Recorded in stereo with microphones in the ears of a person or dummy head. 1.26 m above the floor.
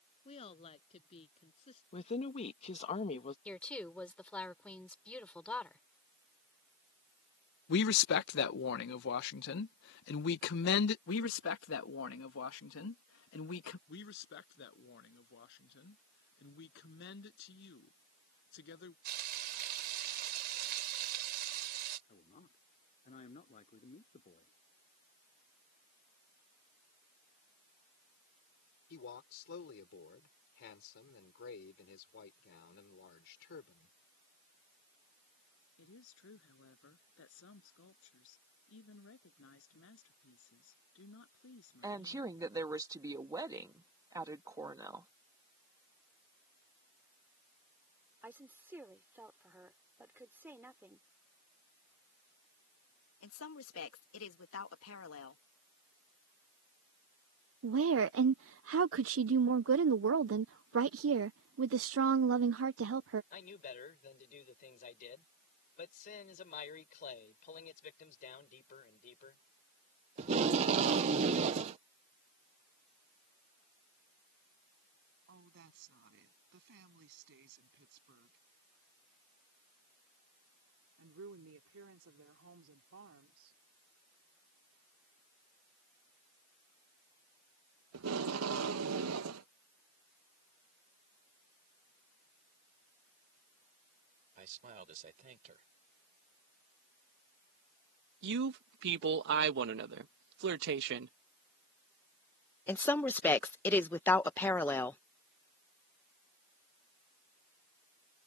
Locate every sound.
0.2 s a woman speaking: 30° left (ahead or behind)
1.9 s a woman speaking: 40° left (ahead or behind)
3.5 s a woman speaking: 5° left (ahead or behind)
7.7 s a man speaking: 60° left (ahead or behind)
11.1 s a man speaking: 75° left (ahead or behind)
13.9 s a man speaking: 60° left (ahead or behind)
19.1 s frying: 55° right (ahead or behind)
22.1 s a man speaking: 45° left (ahead or behind)
28.9 s a man speaking: 60° left (ahead or behind)
35.8 s a woman speaking: 75° left (ahead or behind)
41.8 s a woman speaking: 15° right (ahead or behind)
48.2 s a woman speaking: 5° right (ahead or behind)
53.2 s a woman speaking: 75° left (ahead or behind)
57.6 s a woman speaking: 60° right (ahead or behind)
63.3 s a man speaking: 45° left (ahead or behind)
70.2 s tape being pulled: 35° right (ahead or behind)
75.3 s a woman speaking: 65° right (ahead or behind)
81.0 s a woman speaking: 80° right
87.9 s tape being pulled: 80° right
94.4 s a man speaking: 45° right (ahead or behind)
98.2 s a man speaking: 65° right (ahead or behind)
102.7 s a woman speaking: 10° left (ahead or behind)